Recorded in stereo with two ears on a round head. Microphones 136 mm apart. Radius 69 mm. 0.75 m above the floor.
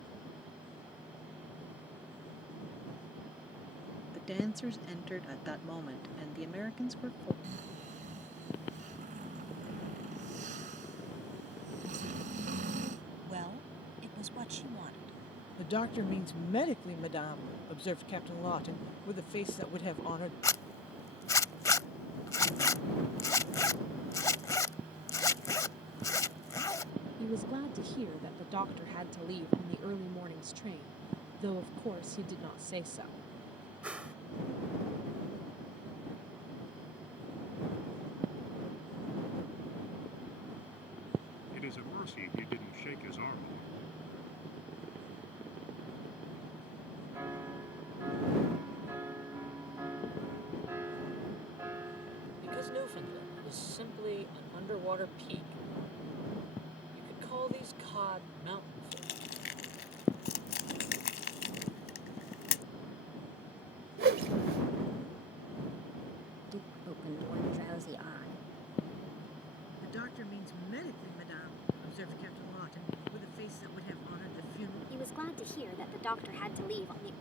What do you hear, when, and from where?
4.1 s a woman speaking: centre (ahead or behind)
7.4 s snoring: 50° right (ahead or behind)
13.2 s a woman speaking: 50° right (ahead or behind)
15.6 s a woman speaking: 35° left (ahead or behind)
20.4 s a zipper: 20° left (ahead or behind)
27.2 s a woman speaking: 30° right (ahead or behind)
33.8 s a whoosh: 10° right (ahead or behind)
41.5 s a man speaking: 85° left
47.1 s a piano: 15° right (ahead or behind)
52.4 s a man speaking: 45° right (ahead or behind)
58.9 s crushing: 65° left (ahead or behind)
64.0 s a whoosh: 70° right (ahead or behind)
66.5 s a woman speaking: 20° right (ahead or behind)
69.8 s a woman speaking: 75° left (ahead or behind)
74.9 s a woman speaking: 10° left (ahead or behind)